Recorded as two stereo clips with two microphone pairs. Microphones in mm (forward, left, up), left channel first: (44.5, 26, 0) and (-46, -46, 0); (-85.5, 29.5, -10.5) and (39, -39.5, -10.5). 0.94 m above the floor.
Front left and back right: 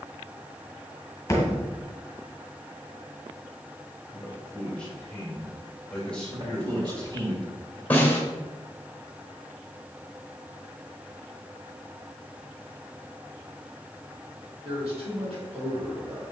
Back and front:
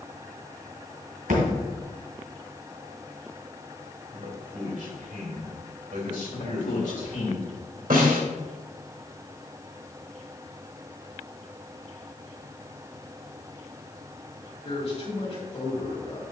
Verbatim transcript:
Foolish king. By the spirit foolish king. There is too much odor about it.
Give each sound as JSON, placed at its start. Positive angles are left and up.
{"t": 1.3, "sound": "a thud", "azimuth_deg": -25, "distance_m": 2.5}
{"t": 4.1, "sound": "a man speaking", "azimuth_deg": -45, "distance_m": 3.5}
{"t": 6.3, "sound": "a man speaking", "azimuth_deg": 175, "distance_m": 2.5}
{"t": 7.9, "sound": "a snare drum", "azimuth_deg": -35, "distance_m": 2.0}
{"t": 14.6, "sound": "a man speaking", "azimuth_deg": -170, "distance_m": 4.0}